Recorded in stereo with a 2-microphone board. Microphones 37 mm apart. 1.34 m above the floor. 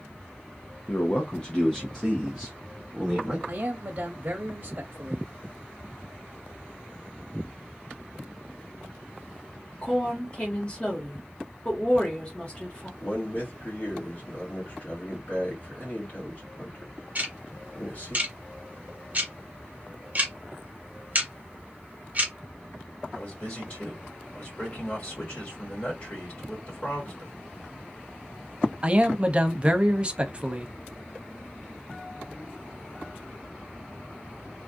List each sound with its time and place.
0.9 s a man speaking: 45° left (ahead or behind), 0.6 m; by 3.4 s 5° right (ahead or behind), 1.7 m
3.5 s a man speaking: 55° right (ahead or behind), 0.7 m
9.8 s a woman speaking: 30° left (ahead or behind), 1.8 m
13.0 s a man speaking: 45° left (ahead or behind), 2 m
17.1 s ticking: 40° right (ahead or behind), 1.3 m
23.1 s a man speaking: 30° left (ahead or behind), 2 m
28.8 s a man speaking: 30° right (ahead or behind), 0.6 m